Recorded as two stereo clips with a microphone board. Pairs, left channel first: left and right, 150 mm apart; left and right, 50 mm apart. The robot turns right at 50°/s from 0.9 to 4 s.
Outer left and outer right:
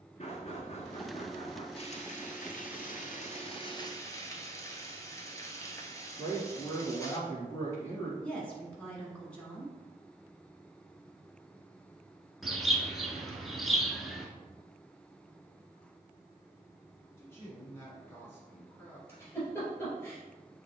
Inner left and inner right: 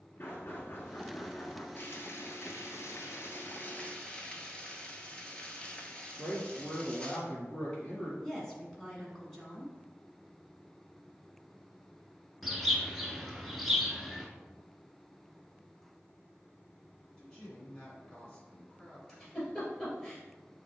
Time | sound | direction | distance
0.2 | knocking | 85° left | 1.8 m
1.8 | frying | 45° left | 0.8 m
6.2 | a man speaking | 15° left (ahead or behind) | 1.1 m
8.2 | a woman speaking | 10° left (ahead or behind) | 1.4 m
12.4 | a bird | centre (ahead or behind) | 0.8 m
17.2 | a man speaking | 15° left (ahead or behind) | 1.9 m
19.1 | a giggle | 15° left (ahead or behind) | 1.9 m